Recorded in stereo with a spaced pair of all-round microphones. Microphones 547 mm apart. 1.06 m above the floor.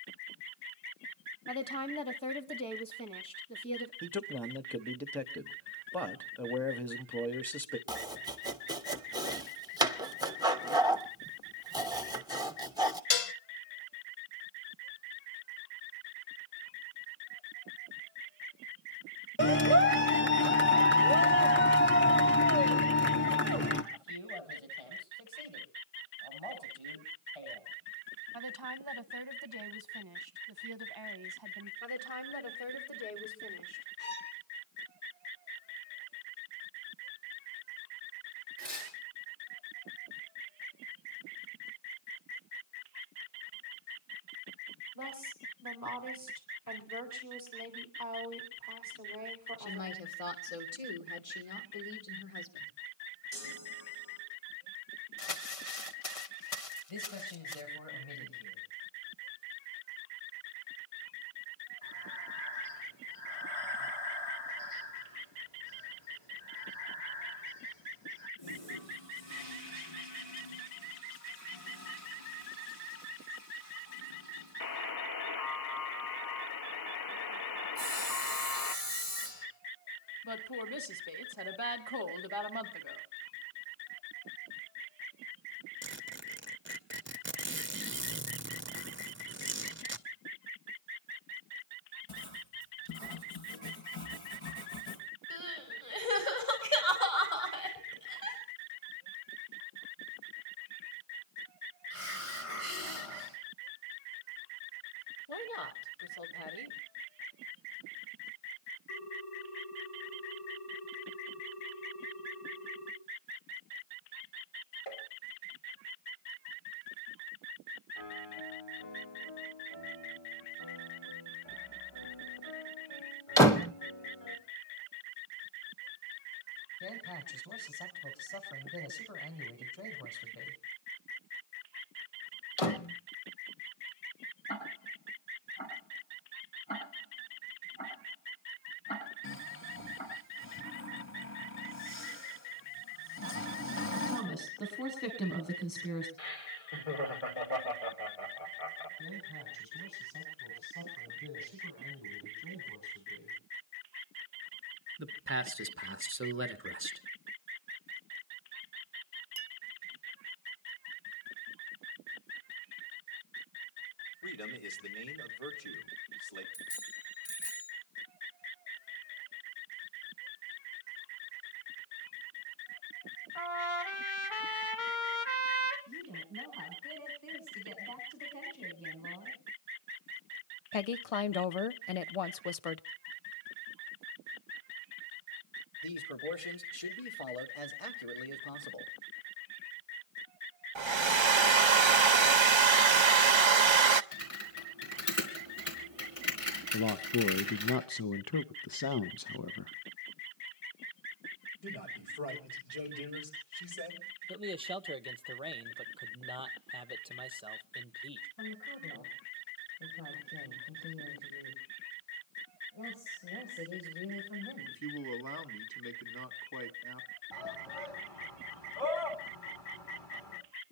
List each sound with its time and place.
1.5 s a woman speaking: 10° left (ahead or behind), 2 m
4.0 s a man speaking: 5° left (ahead or behind), 1.3 m
7.9 s chopping: 5° right (ahead or behind), 0.9 m
13.1 s dishes clattering: 70° left (ahead or behind), 0.6 m
19.4 s a clap: 20° left (ahead or behind), 1.6 m
23.9 s a man speaking: 65° left (ahead or behind), 8 m
28.3 s a woman speaking: 45° right (ahead or behind), 0.8 m
31.8 s a woman speaking: 80° left, 3.5 m
34.0 s a violin: 20° left (ahead or behind), 1.4 m
38.6 s tearing paper: 45° left (ahead or behind), 9.5 m
45.0 s a woman speaking: 35° left (ahead or behind), 4.5 m
49.6 s a woman speaking: 80° left, 3 m
53.3 s a chime: 70° left (ahead or behind), 8 m
55.2 s crumpling: 75° left (ahead or behind), 1.4 m
56.9 s a man speaking: 65° left (ahead or behind), 6 m
61.8 s breathing: 65° left (ahead or behind), 2.5 m
68.4 s a toilet flushing: 80° left, 4.5 m
74.6 s a buzzer: 40° left (ahead or behind), 0.5 m
77.8 s sawing: 65° left (ahead or behind), 6.5 m
80.2 s a woman speaking: 55° left (ahead or behind), 2.5 m
85.8 s a zipper: 20° right (ahead or behind), 0.6 m
92.1 s writing: 70° left (ahead or behind), 3 m
95.3 s crying: 30° left (ahead or behind), 5 m
101.9 s a hiss: 65° left (ahead or behind), 3.5 m
105.3 s a woman speaking: 70° left (ahead or behind), 2 m
108.9 s a ringtone: 80° left, 5.5 m
114.9 s tapping: 70° left (ahead or behind), 3 m
118.0 s a piano: 75° left (ahead or behind), 3 m
123.4 s a door slam: 5° left (ahead or behind), 1.4 m
126.8 s a man speaking: 25° left (ahead or behind), 5 m
132.6 s a door slam: 75° left (ahead or behind), 1.1 m
134.5 s ticking: 15° left (ahead or behind), 8 m
139.2 s snoring: 20° left (ahead or behind), 1.0 m
144.1 s a woman speaking: 20° left (ahead or behind), 8 m
146.2 s laughter: 85° left, 3.5 m
149.0 s a man speaking: 40° left (ahead or behind), 6.5 m
155.0 s a man speaking: 20° right (ahead or behind), 1.1 m
159.4 s a clink: 50° right (ahead or behind), 0.5 m
164.2 s a man speaking: 80° left, 2.5 m
166.5 s a bicycle bell: 70° left (ahead or behind), 4.5 m
173.3 s a trumpet: 55° left (ahead or behind), 1.4 m
175.9 s a woman speaking: 30° left (ahead or behind), 7.5 m
180.7 s a woman speaking: 85° left, 0.6 m
185.8 s a man speaking: 75° left (ahead or behind), 1.8 m
190.8 s a hair dryer: 55° right (ahead or behind), 0.6 m
194.1 s typing on a keyboard: 75° left (ahead or behind), 3.5 m
196.7 s a man speaking: 40° left (ahead or behind), 0.5 m
201.6 s a man speaking: 80° left, 4.5 m
204.3 s a man speaking: 10° right (ahead or behind), 0.8 m
208.4 s a woman speaking: 70° left (ahead or behind), 5.5 m
214.7 s a man speaking: 40° left (ahead or behind), 1.6 m
217.3 s a shout: 60° left (ahead or behind), 4 m